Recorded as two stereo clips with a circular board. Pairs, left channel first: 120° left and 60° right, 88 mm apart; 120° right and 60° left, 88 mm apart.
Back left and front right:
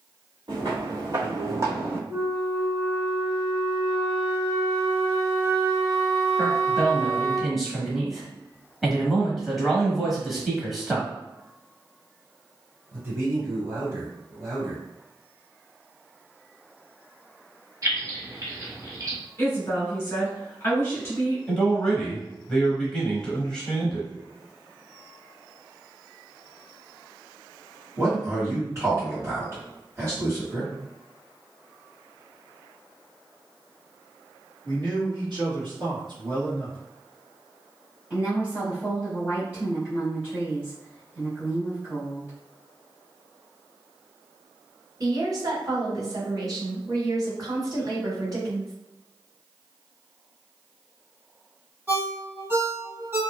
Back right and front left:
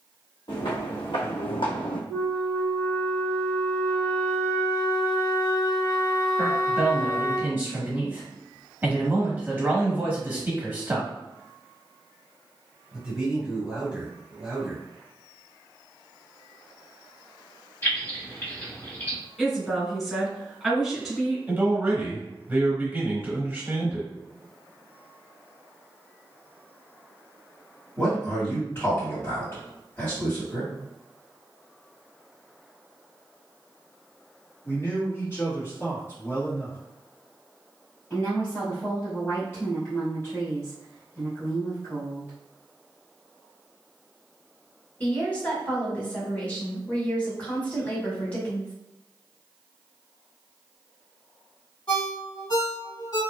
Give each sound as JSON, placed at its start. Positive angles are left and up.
{"t": 0.5, "sound": "footsteps", "azimuth_deg": -100, "distance_m": 1.4}
{"t": 2.1, "sound": "a flute", "azimuth_deg": -80, "distance_m": 1.7}
{"t": 6.4, "sound": "a man speaking", "azimuth_deg": 30, "distance_m": 1.0}
{"t": 12.9, "sound": "a man speaking", "azimuth_deg": -15, "distance_m": 1.4}
{"t": 17.8, "sound": "keys jangling", "azimuth_deg": -75, "distance_m": 1.1}
{"t": 19.4, "sound": "a woman speaking", "azimuth_deg": 135, "distance_m": 1.5}
{"t": 21.5, "sound": "a man speaking", "azimuth_deg": 50, "distance_m": 1.1}
{"t": 28.0, "sound": "a man speaking", "azimuth_deg": -80, "distance_m": 1.8}
{"t": 34.6, "sound": "a man speaking", "azimuth_deg": -75, "distance_m": 1.7}
{"t": 38.1, "sound": "a woman speaking", "azimuth_deg": -115, "distance_m": 1.3}
{"t": 45.0, "sound": "a woman speaking", "azimuth_deg": -55, "distance_m": 1.5}
{"t": 51.9, "sound": "a ringtone", "azimuth_deg": -115, "distance_m": 1.1}